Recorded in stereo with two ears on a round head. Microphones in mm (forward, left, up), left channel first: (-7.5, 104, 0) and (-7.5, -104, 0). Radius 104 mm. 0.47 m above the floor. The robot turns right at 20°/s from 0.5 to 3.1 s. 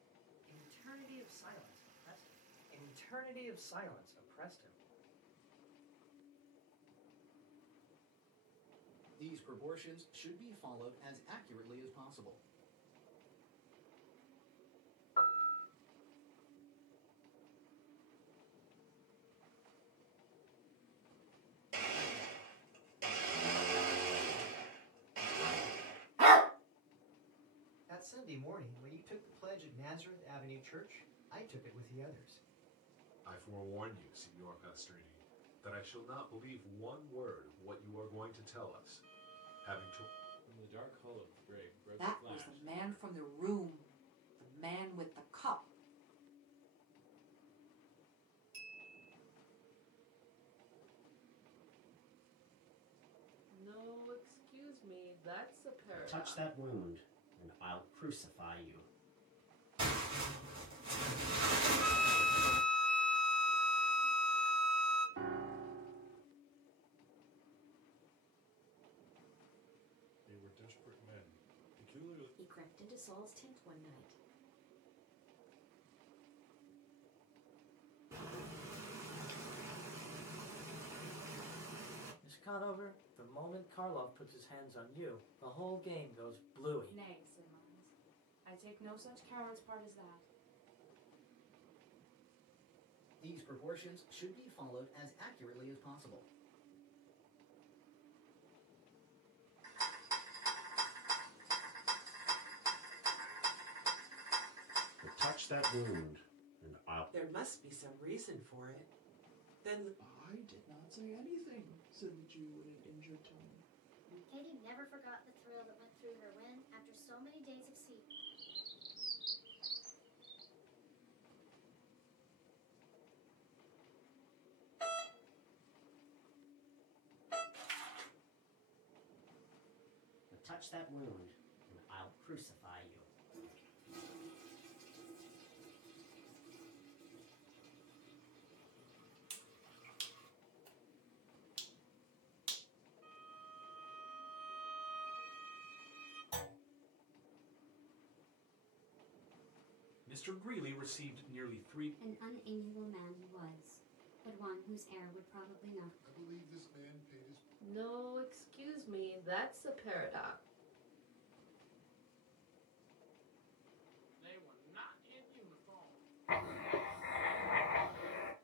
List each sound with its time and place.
0.5 s a man speaking: 100° right, 1.2 m; by 2.4 s 65° right, 1.2 m
2.7 s a man speaking: 20° left (ahead or behind), 1.3 m; by 4.8 s 15° left (ahead or behind), 1.3 m
9.2 s a man speaking: 20° right (ahead or behind), 1.1 m
15.2 s a piano: 25° left (ahead or behind), 0.7 m
21.7 s a blender: 35° right (ahead or behind), 1.1 m
26.2 s a dog barking: 25° right (ahead or behind), 1.0 m
27.9 s a man speaking: 10° right (ahead or behind), 1.8 m
33.2 s a man speaking: 10° right (ahead or behind), 1.8 m
39.0 s a violin: 55° right (ahead or behind), 2 m
40.5 s a man speaking: 30° right (ahead or behind), 1.0 m
42.0 s a woman speaking: 20° right (ahead or behind), 0.8 m
48.5 s a clink: 50° right (ahead or behind), 1.8 m
53.5 s a woman speaking: 20° right (ahead or behind), 0.9 m
55.9 s a man speaking: 30° right (ahead or behind), 2 m
59.8 s tearing paper: 20° right (ahead or behind), 1.5 m
61.8 s a flute: 5° left (ahead or behind), 1.2 m
65.2 s a piano: 35° right (ahead or behind), 0.6 m
70.3 s a man speaking: 20° right (ahead or behind), 1.2 m
72.4 s a woman speaking: 5° right (ahead or behind), 0.8 m
78.1 s boiling: 10° right (ahead or behind), 0.6 m
82.2 s a man speaking: 20° left (ahead or behind), 0.9 m
86.9 s a woman speaking: 40° right (ahead or behind), 1.7 m
93.2 s a man speaking: centre (ahead or behind), 1.7 m
99.6 s a rattle: 15° right (ahead or behind), 0.8 m
105.0 s a man speaking: 35° right (ahead or behind), 1.5 m
107.1 s a woman speaking: 50° right (ahead or behind), 1.2 m
110.0 s a woman speaking: 20° right (ahead or behind), 0.9 m
114.3 s a woman speaking: 45° right (ahead or behind), 2 m
118.1 s a bird: 20° right (ahead or behind), 0.8 m
124.8 s a doorbell: 5° left (ahead or behind), 1.6 m
127.5 s a splash: 50° right (ahead or behind), 1.1 m
130.3 s a man speaking: 10° left (ahead or behind), 1.2 m
133.3 s a toilet flushing: 40° right (ahead or behind), 1.7 m
139.3 s a finger snap: 20° right (ahead or behind), 0.7 m
143.0 s a violin: 10° right (ahead or behind), 1.3 m
146.3 s a clunk: 20° right (ahead or behind), 1.6 m
150.1 s a man speaking: 5° left (ahead or behind), 1.0 m
152.0 s a woman speaking: 25° right (ahead or behind), 1.4 m
156.0 s a man speaking: 40° right (ahead or behind), 1.2 m
157.6 s a woman speaking: 30° right (ahead or behind), 1.2 m
164.2 s a woman speaking: 35° right (ahead or behind), 1.8 m
166.3 s writing: 50° left (ahead or behind), 0.6 m